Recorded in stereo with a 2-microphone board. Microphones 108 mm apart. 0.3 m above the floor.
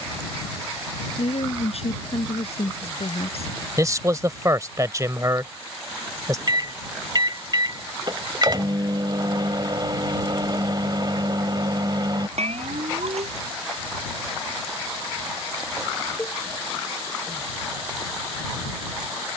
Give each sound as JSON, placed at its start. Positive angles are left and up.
{"t": 1.2, "sound": "a woman speaking", "side_deg": 70}
{"t": 3.8, "sound": "a man speaking", "side_deg": -30}
{"t": 6.5, "sound": "a microwave", "side_deg": -45}
{"t": 12.4, "sound": "a bell", "side_deg": -80}
{"t": 16.2, "sound": "a cowbell", "side_deg": 20}